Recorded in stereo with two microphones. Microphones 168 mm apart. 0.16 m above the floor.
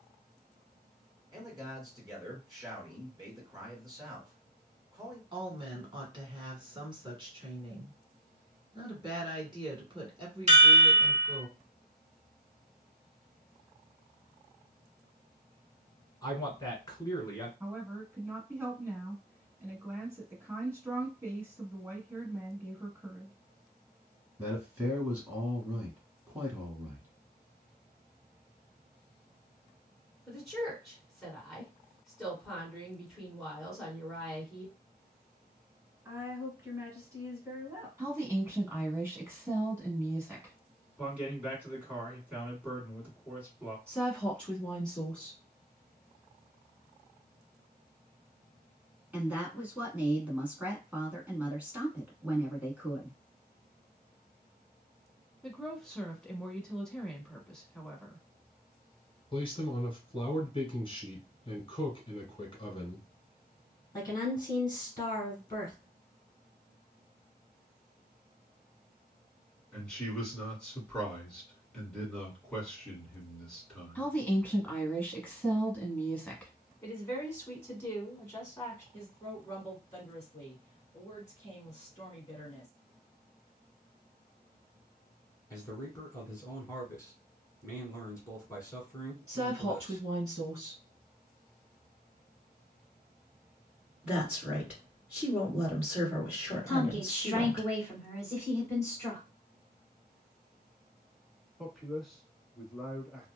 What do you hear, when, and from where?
1.3 s a man speaking: 25° right (ahead or behind), 1.6 m
5.3 s a woman speaking: 30° right (ahead or behind), 1.2 m
10.5 s a chime: 40° right (ahead or behind), 1.1 m
16.2 s a man speaking: 25° left (ahead or behind), 1.4 m
17.6 s a woman speaking: 15° right (ahead or behind), 1.1 m
24.4 s a man speaking: 15° right (ahead or behind), 1.2 m
30.3 s a woman speaking: centre (ahead or behind), 1.7 m
36.0 s a woman speaking: 20° right (ahead or behind), 1.2 m
38.0 s a woman speaking: 15° right (ahead or behind), 1.1 m
41.0 s a man speaking: 10° right (ahead or behind), 1.8 m
43.9 s a woman speaking: 5° left (ahead or behind), 1.0 m
49.1 s a woman speaking: 10° right (ahead or behind), 1.2 m
55.4 s a woman speaking: 5° left (ahead or behind), 1.1 m
59.3 s a man speaking: 30° left (ahead or behind), 1.2 m
63.9 s a woman speaking: 25° left (ahead or behind), 1.2 m
69.7 s a man speaking: 5° left (ahead or behind), 1.5 m
74.0 s a woman speaking: 10° left (ahead or behind), 1.1 m
76.8 s a woman speaking: 15° left (ahead or behind), 1.3 m
78.9 s a woman speaking: 15° left (ahead or behind), 1.3 m
85.5 s a man speaking: 15° left (ahead or behind), 1.5 m
89.3 s a woman speaking: 20° right (ahead or behind), 1.8 m
94.0 s a woman speaking: 5° right (ahead or behind), 1.7 m
96.7 s a woman speaking: 20° left (ahead or behind), 1.3 m
101.6 s a man speaking: centre (ahead or behind), 1.3 m